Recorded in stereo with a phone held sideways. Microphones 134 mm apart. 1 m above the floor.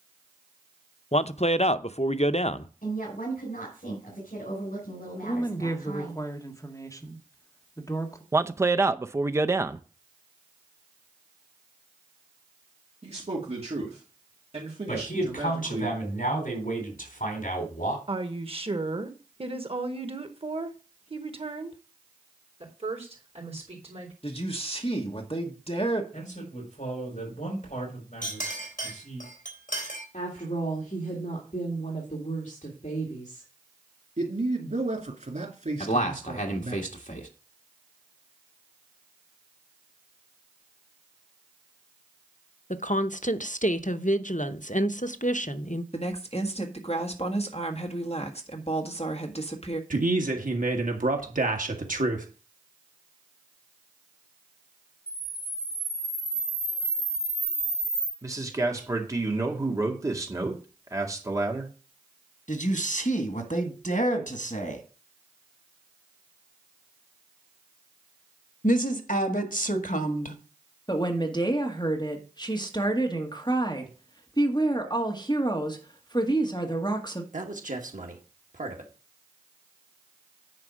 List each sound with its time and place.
1.1 s a man speaking: 50° left (ahead or behind), 0.5 m
2.8 s a woman speaking: 80° left, 4.5 m
5.2 s a woman speaking: 25° left (ahead or behind), 1.6 m
8.3 s a man speaking: 20° right (ahead or behind), 0.5 m
13.0 s a man speaking: 50° right (ahead or behind), 2.5 m
14.9 s a man speaking: 75° left (ahead or behind), 4 m
18.1 s a woman speaking: 40° right (ahead or behind), 1.1 m
22.6 s a woman speaking: 50° right (ahead or behind), 3.5 m
24.2 s a man speaking: 45° left (ahead or behind), 1.3 m
26.1 s a man speaking: 60° left (ahead or behind), 6 m
28.2 s a clink: 70° left (ahead or behind), 3.5 m
30.1 s a woman speaking: 65° left (ahead or behind), 2 m
34.2 s a man speaking: 60° right (ahead or behind), 2.5 m
35.8 s a man speaking: 70° left (ahead or behind), 1.6 m
42.7 s a woman speaking: 65° left (ahead or behind), 0.7 m
45.9 s a woman speaking: 50° left (ahead or behind), 1.6 m
49.9 s a man speaking: 70° right (ahead or behind), 1.7 m
55.1 s a camera shutter: 40° left (ahead or behind), 4.5 m
58.2 s a man speaking: 25° right (ahead or behind), 2.0 m
62.5 s a man speaking: 65° left (ahead or behind), 2.0 m
68.6 s a woman speaking: 80° left, 1.5 m
70.9 s a woman speaking: 30° left (ahead or behind), 1.9 m
77.3 s a man speaking: 65° right (ahead or behind), 1.8 m